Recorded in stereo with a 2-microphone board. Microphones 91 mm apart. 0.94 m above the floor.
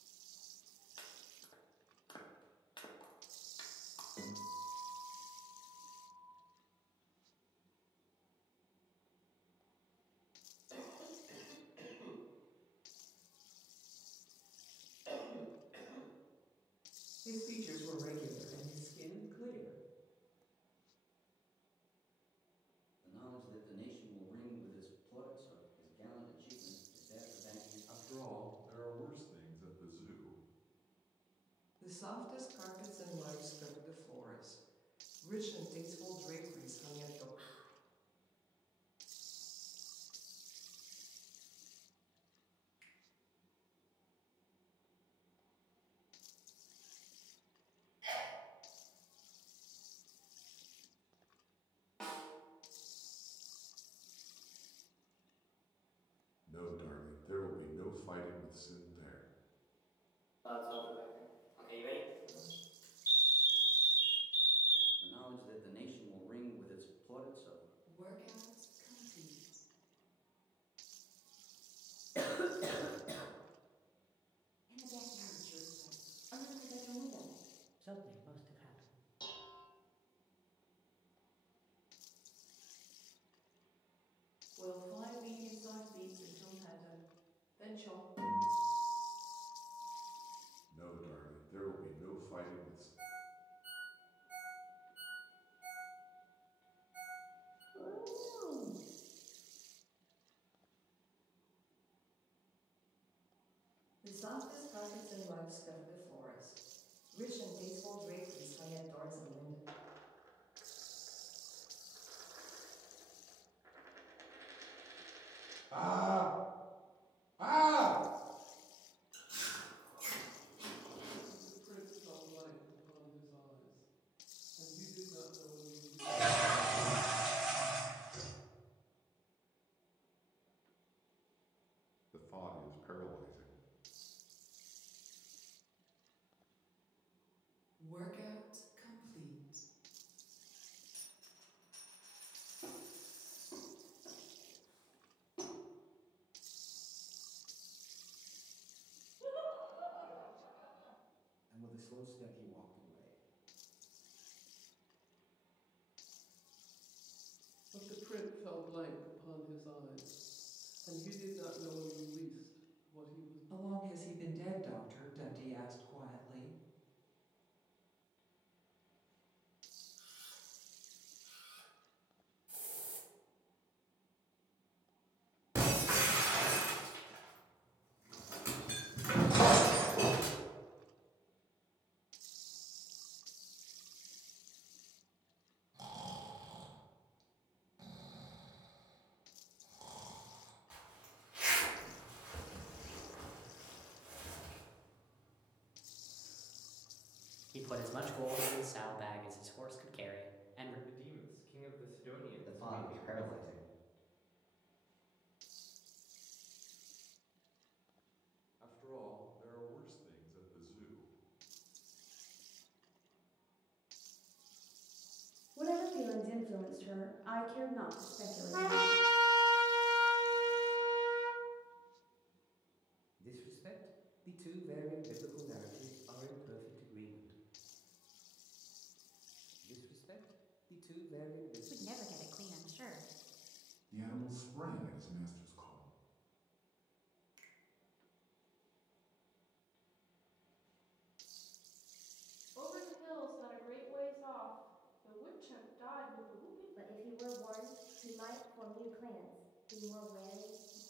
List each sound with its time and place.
1.0 s chopping: 60° left (ahead or behind), 0.6 m
4.2 s a guitar: 5° left (ahead or behind), 0.9 m
10.7 s a cough: 25° right (ahead or behind), 1.8 m
17.2 s a woman speaking: 35° left (ahead or behind), 1.3 m
23.0 s a man speaking: 60° left (ahead or behind), 1.6 m
27.9 s a man speaking: 20° right (ahead or behind), 0.8 m
31.8 s a woman speaking: centre (ahead or behind), 1.0 m
37.4 s whispering: 10° right (ahead or behind), 0.6 m
42.8 s a finger snap: 5° left (ahead or behind), 1.6 m
48.0 s a sneeze: 55° right (ahead or behind), 0.9 m
52.0 s a snare drum: 5° left (ahead or behind), 1.1 m
56.5 s a man speaking: 60° left (ahead or behind), 0.6 m
60.5 s an alarm: 40° left (ahead or behind), 1.2 m
65.0 s a man speaking: 20° left (ahead or behind), 0.6 m
67.9 s a woman speaking: 5° right (ahead or behind), 1.7 m
72.2 s a cough: 25° left (ahead or behind), 0.6 m
74.7 s a woman speaking: 35° left (ahead or behind), 1.3 m
77.8 s a man speaking: 10° right (ahead or behind), 0.6 m
79.2 s dishes clattering: 55° left (ahead or behind), 0.5 m
84.6 s a woman speaking: 30° left (ahead or behind), 2.0 m
88.2 s a guitar: 60° right (ahead or behind), 1.6 m
90.7 s a man speaking: 35° left (ahead or behind), 0.6 m
93.0 s a ringtone: 15° right (ahead or behind), 1.2 m
97.7 s a cat meowing: 30° left (ahead or behind), 0.6 m
104.0 s a woman speaking: 20° right (ahead or behind), 1.9 m
109.7 s a dropped coin: 30° right (ahead or behind), 0.5 m
115.7 s a scream: 65° right (ahead or behind), 1.1 m
119.1 s chewing: 75° right (ahead or behind), 1.5 m
121.3 s a woman speaking: 60° left (ahead or behind), 1.2 m
126.0 s a toilet flushing: 5° right (ahead or behind), 0.8 m
132.1 s a man speaking: 25° left (ahead or behind), 0.5 m
137.8 s a woman speaking: 15° right (ahead or behind), 1.6 m
140.9 s a dropped coin: 35° left (ahead or behind), 1.7 m
142.6 s a squeak: 60° left (ahead or behind), 1.6 m
149.2 s laughter: 70° left (ahead or behind), 1.8 m
151.5 s a man speaking: 30° right (ahead or behind), 0.9 m
157.7 s a woman speaking: 15° left (ahead or behind), 0.7 m
163.5 s a woman speaking: centre (ahead or behind), 1.1 m
170.0 s a camera shutter: 70° right (ahead or behind), 1.4 m
172.5 s a hiss: 15° right (ahead or behind), 0.8 m
175.6 s breaking glass: 35° right (ahead or behind), 1.7 m
179.3 s a drawer: 60° left (ahead or behind), 1.0 m
185.7 s snoring: 45° right (ahead or behind), 0.5 m
190.7 s a zipper: 15° right (ahead or behind), 1.4 m
197.5 s a man speaking: centre (ahead or behind), 0.6 m
200.9 s a man speaking: 15° left (ahead or behind), 0.9 m
202.4 s a man speaking: 55° left (ahead or behind), 1.5 m
208.6 s a man speaking: 10° left (ahead or behind), 0.8 m
215.6 s a woman speaking: centre (ahead or behind), 0.6 m
218.5 s a trumpet: 45° right (ahead or behind), 0.6 m
223.2 s a man speaking: 30° right (ahead or behind), 0.6 m
229.6 s a man speaking: 45° left (ahead or behind), 0.5 m
231.7 s a woman speaking: 20° right (ahead or behind), 0.5 m
233.9 s a man speaking: 45° right (ahead or behind), 1.0 m
237.4 s a finger snap: 50° right (ahead or behind), 0.6 m
242.6 s a woman speaking: 45° left (ahead or behind), 1.9 m
246.8 s a woman speaking: 15° right (ahead or behind), 1.2 m